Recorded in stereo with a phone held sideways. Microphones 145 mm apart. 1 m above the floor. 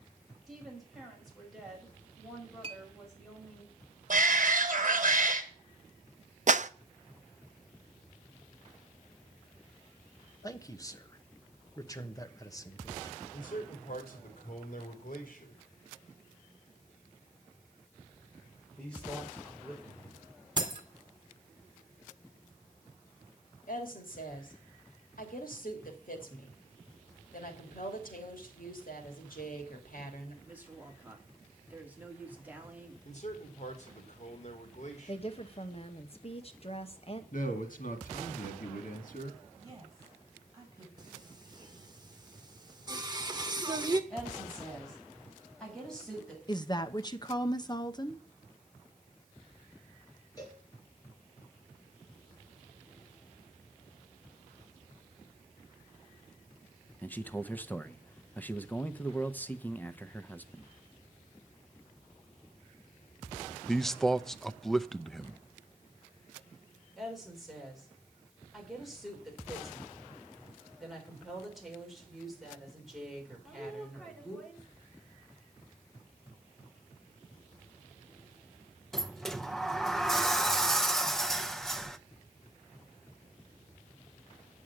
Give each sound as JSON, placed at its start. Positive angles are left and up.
{"t": 0.5, "sound": "a woman speaking", "side_deg": 0, "distance_m": 5.5}
{"t": 2.6, "sound": "a clink", "side_deg": -40, "distance_m": 0.8}
{"t": 4.1, "sound": "a shout", "side_deg": -60, "distance_m": 1.1}
{"t": 6.5, "sound": "a clap", "side_deg": -55, "distance_m": 0.5}
{"t": 10.4, "sound": "a man speaking", "side_deg": 25, "distance_m": 1.1}
{"t": 13.3, "sound": "a man speaking", "side_deg": 70, "distance_m": 3.5}
{"t": 18.8, "sound": "a man speaking", "side_deg": 5, "distance_m": 4.5}
{"t": 20.6, "sound": "breaking glass", "side_deg": -30, "distance_m": 2.0}
{"t": 23.7, "sound": "a woman speaking", "side_deg": 75, "distance_m": 2.5}
{"t": 30.4, "sound": "a woman speaking", "side_deg": -10, "distance_m": 2.5}
{"t": 33.0, "sound": "a man speaking", "side_deg": 55, "distance_m": 3.0}
{"t": 35.1, "sound": "a woman speaking", "side_deg": 45, "distance_m": 0.9}
{"t": 37.3, "sound": "a man speaking", "side_deg": 70, "distance_m": 2.0}
{"t": 39.6, "sound": "a woman speaking", "side_deg": -20, "distance_m": 6.5}
{"t": 41.0, "sound": "singing", "side_deg": -30, "distance_m": 0.9}
{"t": 44.1, "sound": "a woman speaking", "side_deg": 5, "distance_m": 6.5}
{"t": 46.5, "sound": "a woman speaking", "side_deg": 30, "distance_m": 0.9}
{"t": 50.4, "sound": "a cowbell", "side_deg": 25, "distance_m": 4.0}
{"t": 57.0, "sound": "a man speaking", "side_deg": 10, "distance_m": 0.7}
{"t": 63.7, "sound": "a man speaking", "side_deg": 5, "distance_m": 0.5}
{"t": 67.0, "sound": "a woman speaking", "side_deg": 0, "distance_m": 4.0}
{"t": 73.4, "sound": "a woman speaking", "side_deg": 5, "distance_m": 3.5}
{"t": 78.9, "sound": "a sliding door", "side_deg": 5, "distance_m": 0.7}